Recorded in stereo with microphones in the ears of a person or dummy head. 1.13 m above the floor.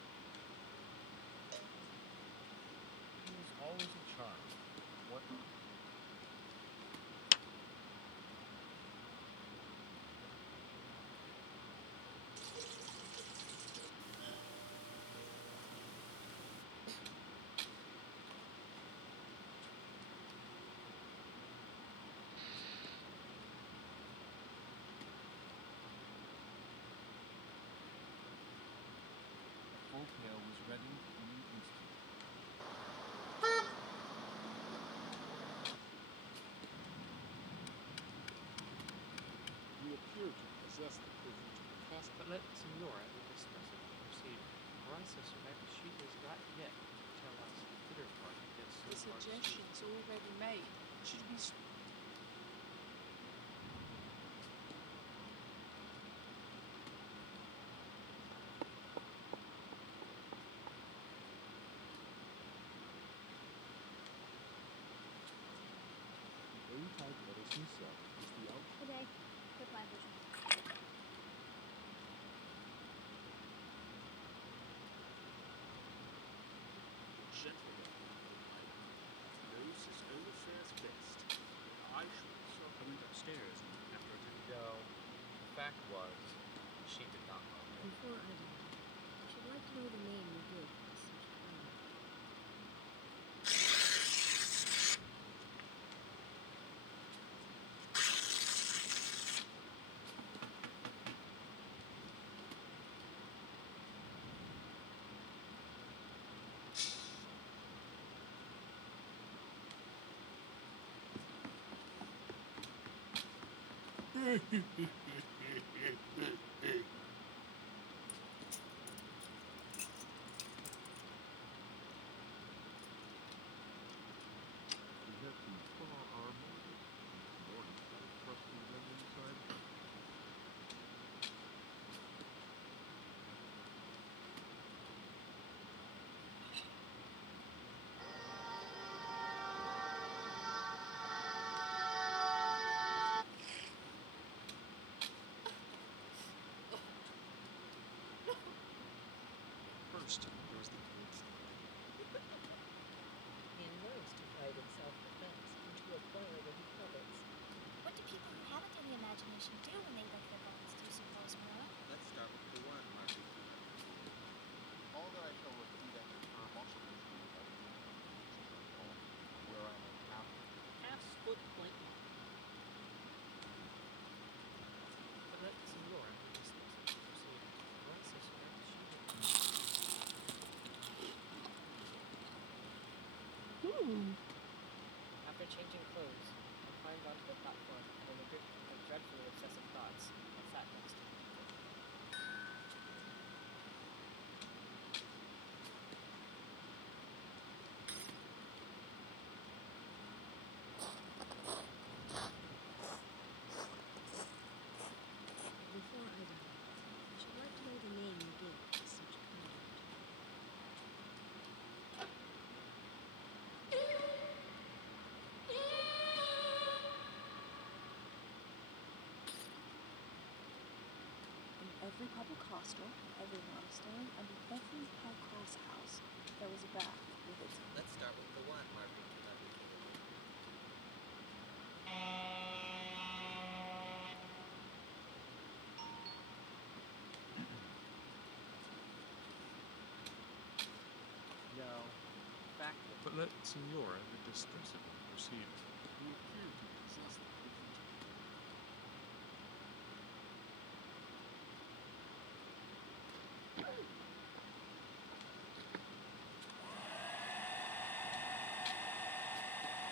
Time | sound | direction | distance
1.5 | a cowbell | 45° right (ahead or behind) | ?
3.2 | a man speaking | 15° right (ahead or behind) | ?
5.3 | a toilet flushing | 5° left (ahead or behind) | ?
7.3 | a clap | 45° left (ahead or behind) | ?
12.4 | dripping | 40° right (ahead or behind) | ?
14.0 | a doorbell | 75° right (ahead or behind) | ?
16.9 | a snare drum | 70° right (ahead or behind) | ?
22.3 | dishes clattering | 90° right | ?
29.7 | a man speaking | 30° right (ahead or behind) | ?
32.6 | a car horn | centre (ahead or behind) | ?
36.7 | a bell | 75° left (ahead or behind) | ?
39.8 | a man speaking | 30° right (ahead or behind) | ?
42.2 | a man speaking | 5° right (ahead or behind) | ?
48.8 | a woman speaking | 60° right (ahead or behind) | ?
58.3 | knocking | 60° right (ahead or behind) | ?
66.5 | a man speaking | 25° right (ahead or behind) | ?
68.8 | a woman speaking | 10° left (ahead or behind) | ?
70.3 | a splash | 10° left (ahead or behind) | ?
77.2 | a man speaking | 75° right (ahead or behind) | ?
82.8 | a man speaking | 55° left (ahead or behind) | ?
84.4 | a man speaking | 5° right (ahead or behind) | ?
87.7 | a woman speaking | 25° right (ahead or behind) | ?
93.4 | tearing paper | 65° left (ahead or behind) | ?
100.2 | knocking | 70° right (ahead or behind) | ?
106.7 | breaking glass | 55° left (ahead or behind) | ?
111.2 | running footsteps | 15° right (ahead or behind) | ?
114.1 | laughter | 35° right (ahead or behind) | ?
118.1 | keys jangling | 35° left (ahead or behind) | ?
125.1 | a man speaking | 35° right (ahead or behind) | ?
129.5 | a drawer | 40° right (ahead or behind) | ?
136.4 | a clink | 40° right (ahead or behind) | ?
138.0 | a car horn | 5° right (ahead or behind) | ?
143.3 | tearing paper | 45° right (ahead or behind) | ?
145.4 | crying | 50° right (ahead or behind) | ?
149.9 | a man speaking | 65° right (ahead or behind) | ?
152.0 | a giggle | 75° left (ahead or behind) | ?
153.5 | a woman speaking | 45° left (ahead or behind) | ?
157.8 | a woman speaking | 85° right | ?
161.9 | a man speaking | 65° left (ahead or behind) | ?
164.9 | a man speaking | 20° left (ahead or behind) | ?
170.8 | a man speaking | 65° right (ahead or behind) | ?
175.3 | a man speaking | 65° right (ahead or behind) | ?
179.1 | chewing | 35° right (ahead or behind) | ?
185.2 | a man speaking | 40° right (ahead or behind) | ?
192.1 | a chime | 60° left (ahead or behind) | ?
197.9 | breaking glass | 10° right (ahead or behind) | ?
200.7 | footsteps | 25° right (ahead or behind) | ?
205.6 | a woman speaking | 60° left (ahead or behind) | ?
211.9 | a microwave | 10° right (ahead or behind) | ?
213.7 | singing | 75° left (ahead or behind) | ?
219.3 | breaking glass | 75° left (ahead or behind) | ?
221.6 | a woman speaking | 20° left (ahead or behind) | ?
227.7 | a man speaking | 80° right | ?
231.9 | a car horn | 5° left (ahead or behind) | ?
235.8 | a doorbell | 80° right | ?
237.3 | throat clearing | 25° left (ahead or behind) | ?
241.5 | a man speaking | 15° left (ahead or behind) | ?
243.1 | a man speaking | 70° left (ahead or behind) | ?
246.0 | a man speaking | 75° right (ahead or behind) | ?
253.1 | running footsteps | 45° right (ahead or behind) | ?
256.5 | a hair dryer | 10° left (ahead or behind) | ?